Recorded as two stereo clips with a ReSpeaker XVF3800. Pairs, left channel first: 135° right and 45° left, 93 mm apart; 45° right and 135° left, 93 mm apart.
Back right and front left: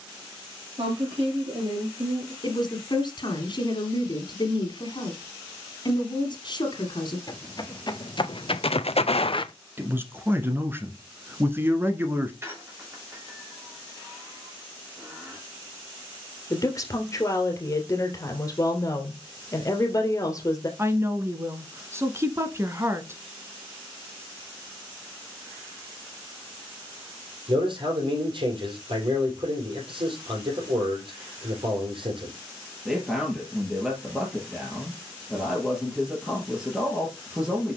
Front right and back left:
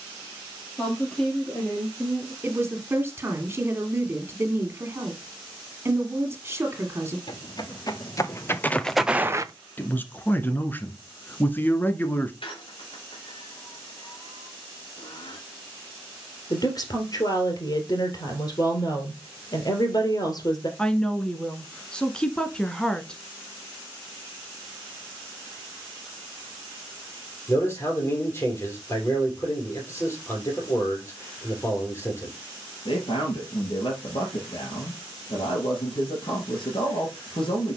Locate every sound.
0.8 s a woman speaking: 30° left, 3.5 m; by 2.3 s 25° left, 2.5 m
2.4 s a woman speaking: 165° right, 2.5 m
7.3 s footsteps: 85° right, 2.0 m; by 9.5 s 175° right, 0.8 m
9.8 s a man speaking: 5° left, 1.1 m
12.4 s a squeak: 20° right, 3 m
16.5 s a woman speaking: 85° right, 2.5 m
20.8 s a woman speaking: 25° left, 1.1 m
27.5 s a man speaking: 15° left, 4.5 m
32.9 s a man speaking: 40° right, 3 m